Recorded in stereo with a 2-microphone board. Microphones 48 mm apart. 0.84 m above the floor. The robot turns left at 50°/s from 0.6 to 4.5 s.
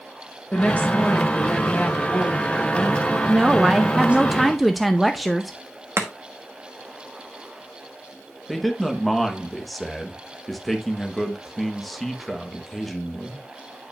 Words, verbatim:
The next morning, they went back home. No, I have no time to attend lectures. They did not mind, they said, his taking a good clean sea trout occasionally.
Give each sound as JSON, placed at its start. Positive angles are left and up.
{"t": 0.5, "sound": "a woman speaking", "azimuth_deg": 140, "distance_m": 1.0}
{"t": 3.3, "sound": "a woman speaking", "side_deg": -20, "distance_m": 0.5}
{"t": 6.0, "sound": "chopping", "side_deg": -65, "distance_m": 1.1}
{"t": 8.5, "sound": "a man speaking", "side_deg": 5, "distance_m": 1.0}